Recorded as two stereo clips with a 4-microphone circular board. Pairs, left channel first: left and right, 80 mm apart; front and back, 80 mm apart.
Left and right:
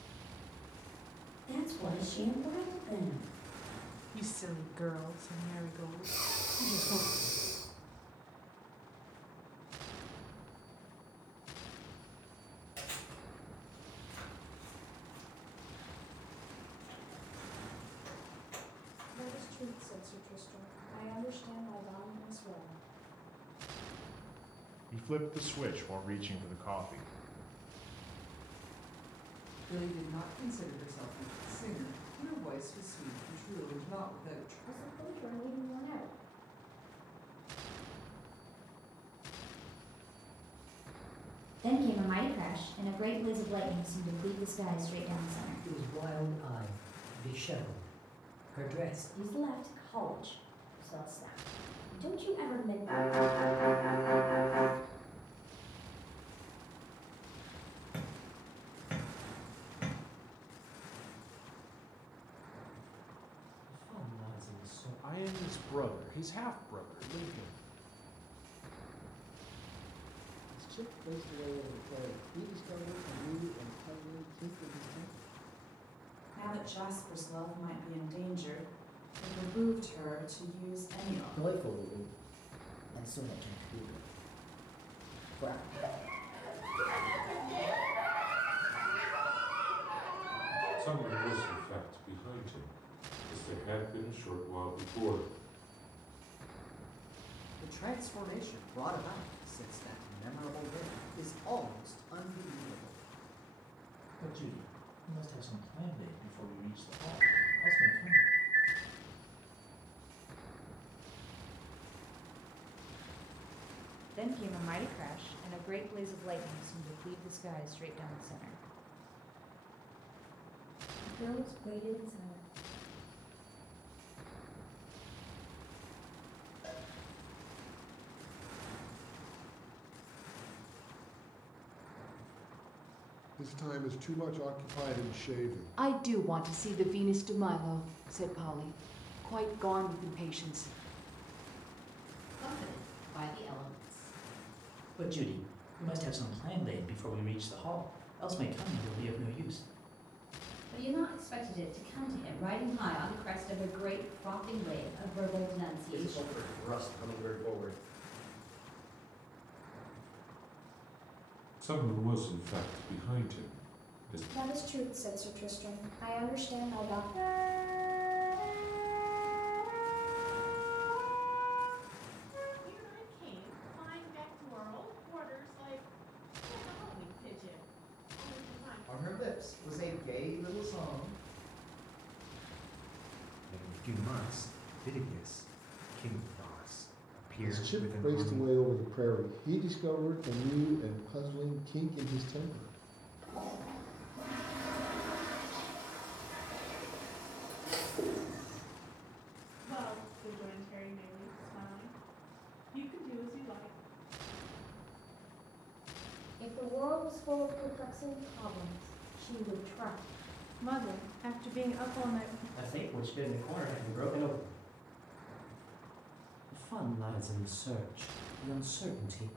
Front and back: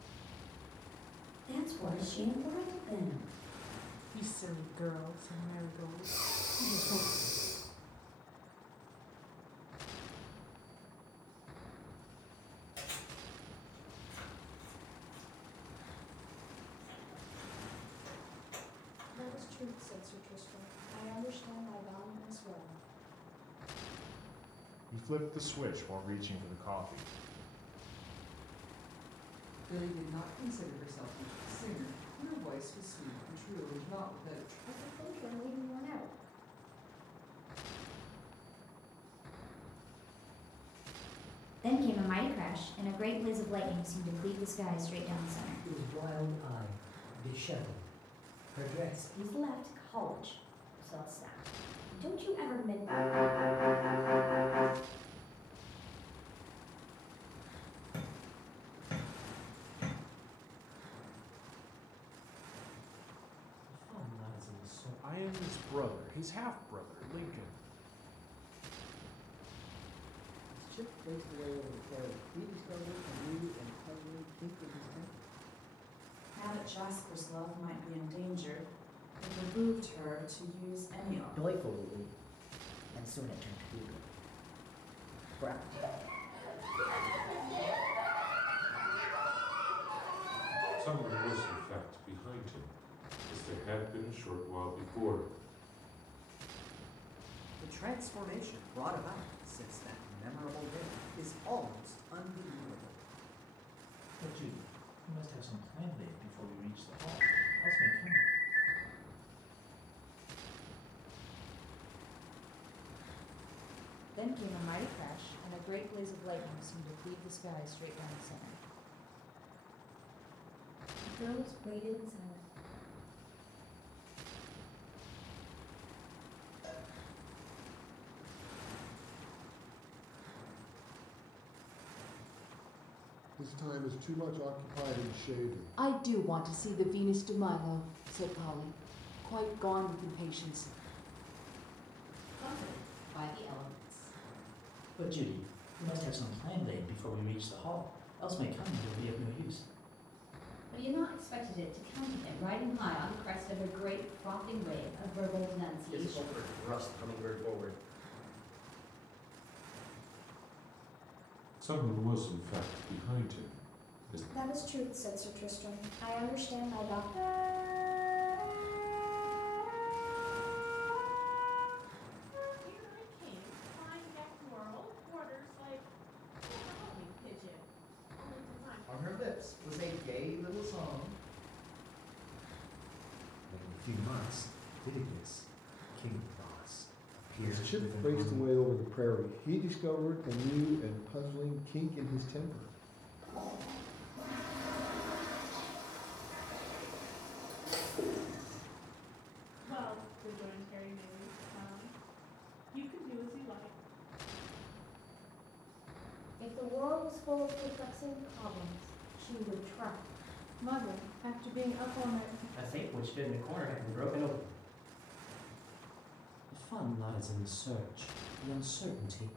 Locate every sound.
1.5 s a woman speaking: 30° left, 2.5 m
4.1 s a woman speaking: 5° left, 0.6 m
6.0 s breathing: 20° left, 2 m
12.8 s chewing: 35° left, 2.5 m
19.1 s a woman speaking: 85° left, 1.8 m
24.9 s a man speaking: 160° right, 0.6 m
29.7 s a woman speaking: 30° left, 0.9 m
34.7 s a woman speaking: 100° left, 0.7 m
41.6 s a woman speaking: 90° right, 0.9 m
45.6 s a man speaking: 165° right, 1.7 m
49.1 s a woman speaking: 75° left, 1.6 m
52.9 s a violin: 30° left, 2.5 m
57.9 s hammering: 15° right, 1.2 m
63.7 s a woman speaking: 105° right, 1.3 m
65.0 s a man speaking: 130° left, 0.5 m
70.5 s a man speaking: 115° right, 0.6 m
76.4 s a woman speaking: 50° left, 2.5 m
81.4 s a man speaking: 75° left, 0.7 m
85.6 s a giggle: 160° right, 0.7 m
90.8 s a man speaking: 80° left, 1.6 m
97.6 s a man speaking: 120° left, 0.7 m
104.2 s a man speaking: 110° left, 1.4 m
107.2 s an alarm: 65° left, 2.5 m
114.2 s a woman speaking: 15° right, 0.5 m
121.0 s a woman speaking: 95° left, 1.9 m
126.6 s a cowbell: 20° left, 0.8 m
133.4 s a man speaking: 175° left, 0.6 m
135.8 s a woman speaking: 10° right, 0.5 m
142.4 s a woman speaking: 25° left, 1.9 m
145.0 s a man speaking: 5° right, 1.0 m
150.7 s a woman speaking: 10° left, 1.7 m
155.9 s a man speaking: 85° left, 1.8 m
161.6 s a man speaking: 140° right, 0.7 m
164.3 s a woman speaking: 50° right, 1.0 m
167.1 s a flute: 60° left, 2.5 m
172.6 s a woman speaking: 15° left, 1.9 m
178.9 s a man speaking: 125° left, 1.3 m
183.5 s a man speaking: 15° left, 0.7 m
187.4 s a man speaking: 65° right, 0.6 m
193.2 s a toilet flushing: 155° right, 1.1 m
199.7 s a woman speaking: 45° left, 1.8 m
206.4 s a woman speaking: 50° left, 1.0 m
210.6 s a woman speaking: 175° right, 0.8 m
212.6 s a man speaking: 105° left, 1.4 m
216.5 s a woman speaking: 25° right, 0.8 m